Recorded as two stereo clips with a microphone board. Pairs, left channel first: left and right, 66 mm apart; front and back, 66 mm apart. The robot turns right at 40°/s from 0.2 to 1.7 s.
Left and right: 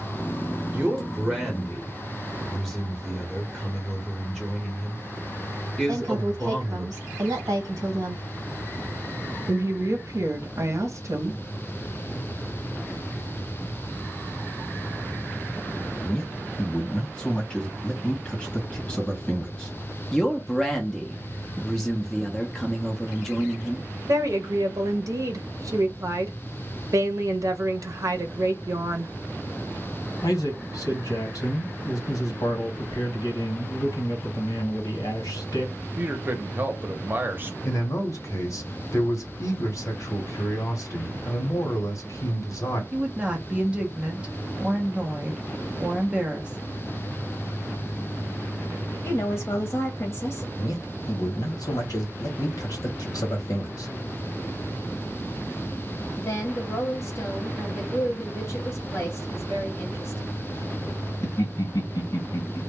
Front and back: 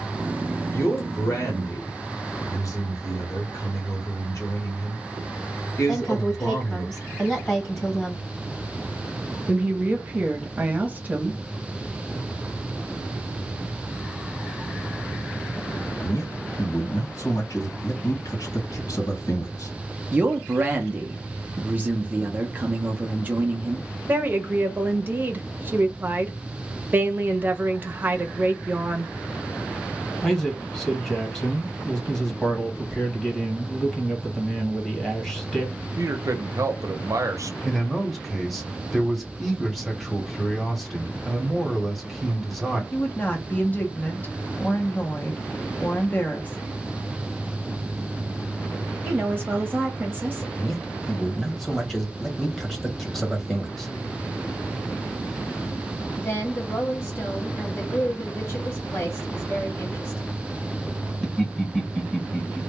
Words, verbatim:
Your brandy, resumed the other, coming over and joining him, is then covered with cake crumbs and let bake until done. When he reappeared, I asked him, He would not so much as let me touch the tips of her fingers. Your brandy, resumed the other, coming over and joining him. Very agreeable indeed, she replied, vainly endeavoring to hide a great yawn. Isaac, said Jackson, as Missus Bartle prepared to get in, looking up at the man with the ash stick. Peter couldn't help but admire. In M O's case, there was eager sexual curiosity and a more or less keen desire. He would not be indignant, or annoyed, or embarrassed. You know as well as I, Princess. Yet he would not so much as let me touch the tips of her fingers. Then the rolling stone and the groove in which it was placed was very interesting.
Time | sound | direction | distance
0.7 | a man speaking | 30° right | 1.1 m
5.9 | a woman speaking | 70° right | 1.1 m
9.5 | a woman speaking | 120° right | 0.7 m
16.0 | a man speaking | 10° left | 1.3 m
20.1 | a man speaking | 165° left | 0.5 m
24.1 | a woman speaking | 120° right | 0.6 m
30.2 | a man speaking | 80° left | 1.3 m
36.0 | a man speaking | 145° right | 0.7 m
37.6 | a man speaking | 90° left | 1.1 m
42.9 | a woman speaking | 35° right | 0.6 m
49.0 | a woman speaking | 120° left | 0.9 m
50.6 | a man speaking | 85° left | 1.2 m
56.2 | a woman speaking | 45° left | 1.1 m
61.2 | laughter | 90° left | 1.2 m